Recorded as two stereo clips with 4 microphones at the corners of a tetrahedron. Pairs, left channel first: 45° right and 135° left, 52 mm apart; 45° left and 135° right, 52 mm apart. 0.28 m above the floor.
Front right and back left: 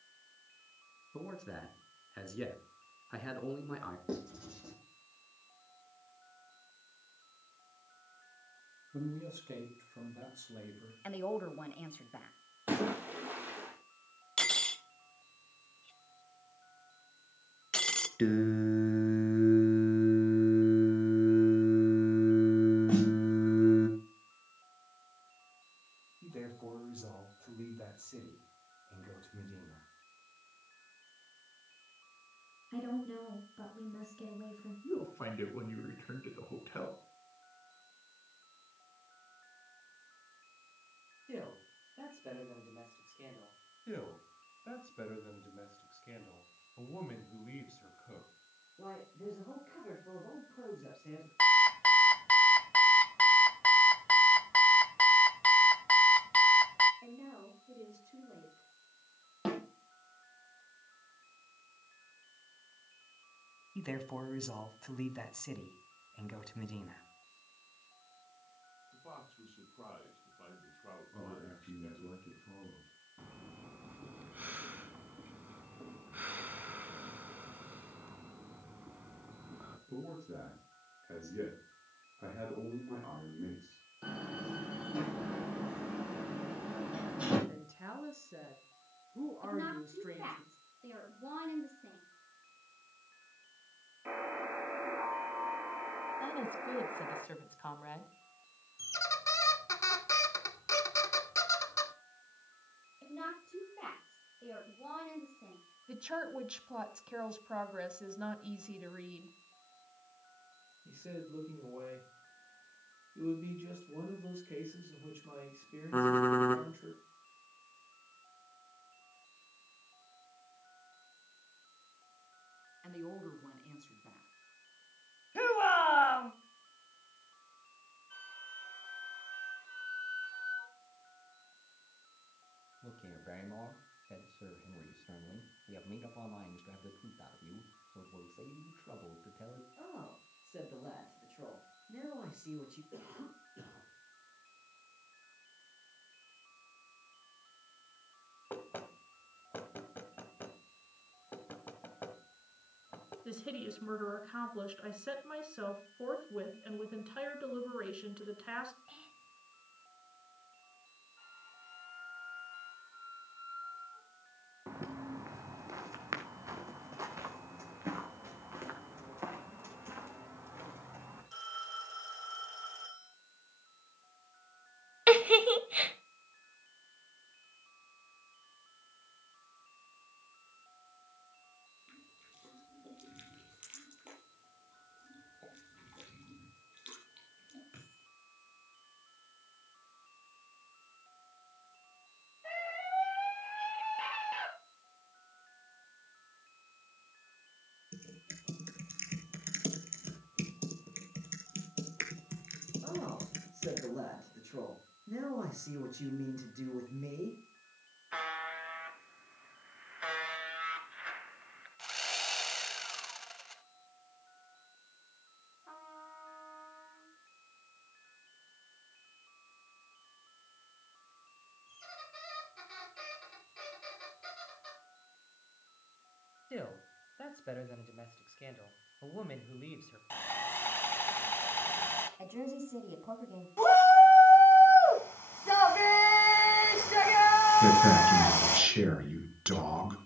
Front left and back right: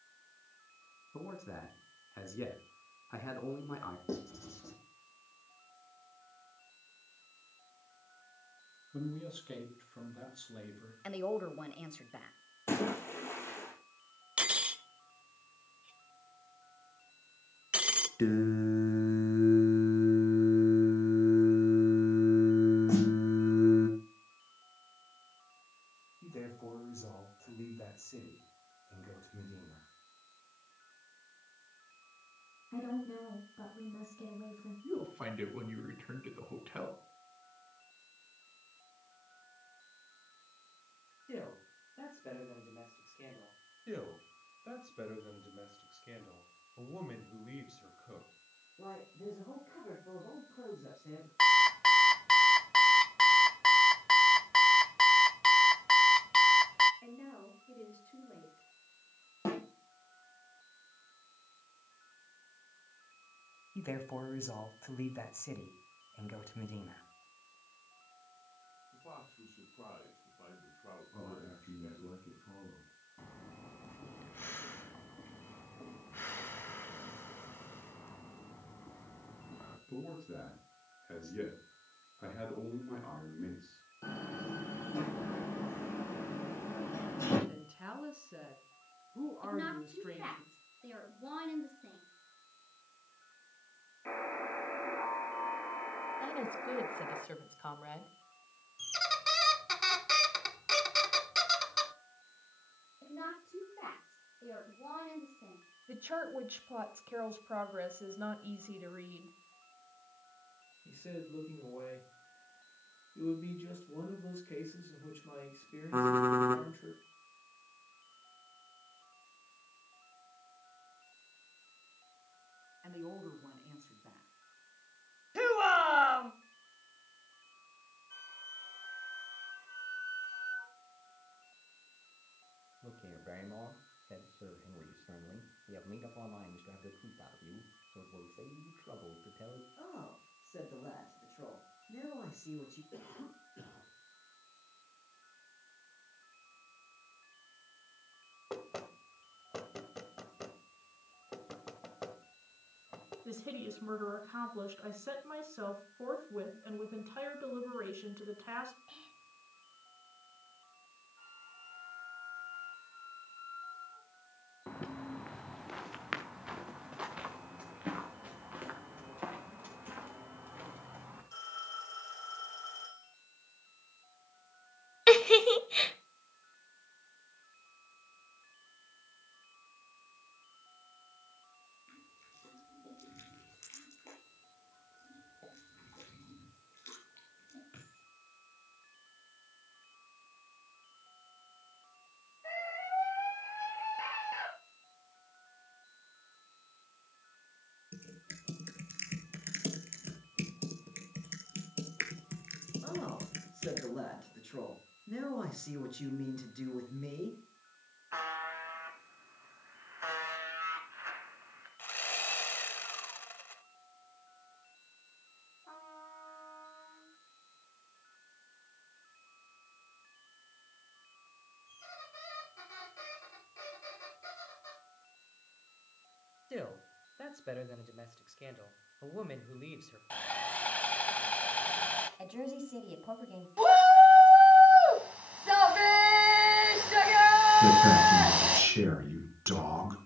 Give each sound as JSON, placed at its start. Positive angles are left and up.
{"t": 1.1, "sound": "a man speaking", "azimuth_deg": 30, "distance_m": 2.5}
{"t": 4.1, "sound": "writing", "azimuth_deg": 60, "distance_m": 9.5}
{"t": 8.9, "sound": "a man speaking", "azimuth_deg": 120, "distance_m": 5.0}
{"t": 11.0, "sound": "a woman speaking", "azimuth_deg": -15, "distance_m": 1.1}
{"t": 12.7, "sound": "a splash", "azimuth_deg": 80, "distance_m": 3.5}
{"t": 14.4, "sound": "cutlery clinking", "azimuth_deg": -100, "distance_m": 0.7}
{"t": 18.2, "sound": "singing", "azimuth_deg": 25, "distance_m": 1.5}
{"t": 22.9, "sound": "a snare drum", "azimuth_deg": 25, "distance_m": 5.5}
{"t": 26.2, "sound": "a man speaking", "azimuth_deg": 65, "distance_m": 8.5}
{"t": 32.7, "sound": "a woman speaking", "azimuth_deg": 40, "distance_m": 3.5}
{"t": 34.8, "sound": "a man speaking", "azimuth_deg": -75, "distance_m": 2.5}
{"t": 41.3, "sound": "a man speaking", "azimuth_deg": 85, "distance_m": 8.5}
{"t": 43.9, "sound": "a man speaking", "azimuth_deg": -80, "distance_m": 1.8}
{"t": 48.8, "sound": "a man speaking", "azimuth_deg": 30, "distance_m": 4.0}
{"t": 51.4, "sound": "an alarm clock", "azimuth_deg": -30, "distance_m": 0.6}
{"t": 57.0, "sound": "a woman speaking", "azimuth_deg": 100, "distance_m": 6.5}
{"t": 59.5, "sound": "a snare drum", "azimuth_deg": 55, "distance_m": 5.5}
{"t": 63.8, "sound": "a man speaking", "azimuth_deg": 25, "distance_m": 1.4}
{"t": 68.9, "sound": "a man speaking", "azimuth_deg": 50, "distance_m": 6.5}
{"t": 71.1, "sound": "a man speaking", "azimuth_deg": 35, "distance_m": 3.0}
{"t": 73.2, "sound": "breathing", "azimuth_deg": 85, "distance_m": 1.1}
{"t": 79.9, "sound": "a man speaking", "azimuth_deg": 120, "distance_m": 5.0}
{"t": 84.0, "sound": "a door slam", "azimuth_deg": 65, "distance_m": 6.0}
{"t": 87.5, "sound": "a woman speaking", "azimuth_deg": 160, "distance_m": 3.0}
{"t": 89.4, "sound": "a woman speaking", "azimuth_deg": 155, "distance_m": 5.5}
{"t": 94.0, "sound": "a buzzer", "azimuth_deg": 85, "distance_m": 8.0}
{"t": 96.2, "sound": "a woman speaking", "azimuth_deg": -5, "distance_m": 1.3}
{"t": 98.8, "sound": "a squeak", "azimuth_deg": -45, "distance_m": 0.5}
{"t": 103.0, "sound": "a woman speaking", "azimuth_deg": 25, "distance_m": 7.0}
{"t": 105.9, "sound": "a woman speaking", "azimuth_deg": -160, "distance_m": 1.3}
{"t": 110.8, "sound": "a man speaking", "azimuth_deg": 85, "distance_m": 6.0}
{"t": 115.9, "sound": "typing on a keyboard", "azimuth_deg": -95, "distance_m": 1.3}
{"t": 122.8, "sound": "a woman speaking", "azimuth_deg": -140, "distance_m": 3.0}
{"t": 125.3, "sound": "a shout", "azimuth_deg": -70, "distance_m": 1.7}
{"t": 128.1, "sound": "a flute", "azimuth_deg": 15, "distance_m": 4.0}
{"t": 132.8, "sound": "a man speaking", "azimuth_deg": -120, "distance_m": 1.4}
{"t": 139.8, "sound": "a man speaking", "azimuth_deg": 65, "distance_m": 5.0}
{"t": 142.9, "sound": "a cough", "azimuth_deg": 80, "distance_m": 7.0}
{"t": 148.5, "sound": "knocking", "azimuth_deg": -40, "distance_m": 1.3}
{"t": 153.2, "sound": "a woman speaking", "azimuth_deg": -160, "distance_m": 3.0}
{"t": 158.9, "sound": "whispering", "azimuth_deg": 175, "distance_m": 1.3}
{"t": 161.2, "sound": "a flute", "azimuth_deg": 30, "distance_m": 9.0}
{"t": 164.7, "sound": "footsteps", "azimuth_deg": 100, "distance_m": 1.4}
{"t": 171.3, "sound": "a phone ringing", "azimuth_deg": 45, "distance_m": 8.0}
{"t": 175.1, "sound": "a giggle", "azimuth_deg": 115, "distance_m": 0.7}
{"t": 181.9, "sound": "crushing", "azimuth_deg": 65, "distance_m": 6.0}
{"t": 187.7, "sound": "a dropped coin", "azimuth_deg": 95, "distance_m": 7.0}
{"t": 192.4, "sound": "a scream", "azimuth_deg": 25, "distance_m": 5.5}
{"t": 197.9, "sound": "typing on a keyboard", "azimuth_deg": 180, "distance_m": 1.4}
{"t": 202.8, "sound": "a man speaking", "azimuth_deg": 125, "distance_m": 4.5}
{"t": 208.1, "sound": "a buzzer", "azimuth_deg": -160, "distance_m": 2.5}
{"t": 211.8, "sound": "sawing", "azimuth_deg": 35, "distance_m": 0.5}
{"t": 215.7, "sound": "a trumpet", "azimuth_deg": 55, "distance_m": 9.5}
{"t": 221.7, "sound": "a squeak", "azimuth_deg": 35, "distance_m": 9.0}
{"t": 226.5, "sound": "a man speaking", "azimuth_deg": -65, "distance_m": 1.0}
{"t": 230.1, "sound": "sawing", "azimuth_deg": -10, "distance_m": 0.8}
{"t": 232.2, "sound": "a woman speaking", "azimuth_deg": 160, "distance_m": 2.5}
{"t": 233.6, "sound": "a shout", "azimuth_deg": -80, "distance_m": 2.5}
{"t": 237.6, "sound": "a man speaking", "azimuth_deg": -160, "distance_m": 4.0}